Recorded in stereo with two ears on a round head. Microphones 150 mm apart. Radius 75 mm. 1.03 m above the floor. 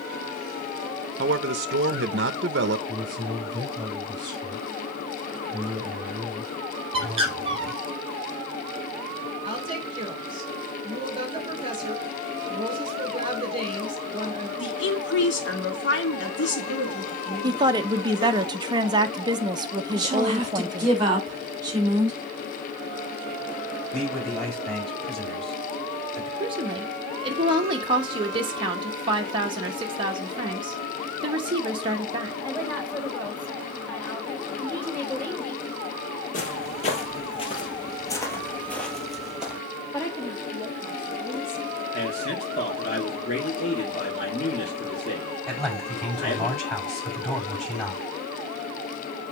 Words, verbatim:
However, the storm had not developed. I'll take Kiros. You will gun the professor. Moses will grab the Danes. The increase and refinement of this ability. He thought it would be better to transact business with his She'll own have pointer. To give up, she moaned. We were the Ice Bank's prisoners. Certainly. It will only cost you a discount of five thousand or six thousand francs. The receiver started back. I would not for the world. Indeed, you may believe me. But I can look And since thought that I was greatly aided by my newness to the city. At length he came to a large house at the door of which he knocked.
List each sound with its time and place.
1.2 s a man speaking: 70° right (ahead or behind), 0.6 m
2.9 s a man speaking: 30° right (ahead or behind), 4 m
6.9 s a bird: 30° right (ahead or behind), 4 m
9.4 s a woman speaking: 30° right (ahead or behind), 3 m
14.6 s a woman speaking: 75° left (ahead or behind), 2.5 m
17.4 s a woman speaking: 25° right (ahead or behind), 0.7 m
19.9 s a woman speaking: 25° right (ahead or behind), 3 m
23.9 s a man speaking: 5° left (ahead or behind), 4.5 m
26.4 s a woman speaking: 30° right (ahead or behind), 1.0 m
32.4 s a woman speaking: 10° left (ahead or behind), 3.5 m
36.3 s footsteps: 45° left (ahead or behind), 1.9 m; by 39.6 s 10° right (ahead or behind), 1.6 m
39.9 s a woman speaking: 15° left (ahead or behind), 2.5 m
41.9 s a man speaking: 35° left (ahead or behind), 2 m
45.5 s a man speaking: 5° left (ahead or behind), 6 m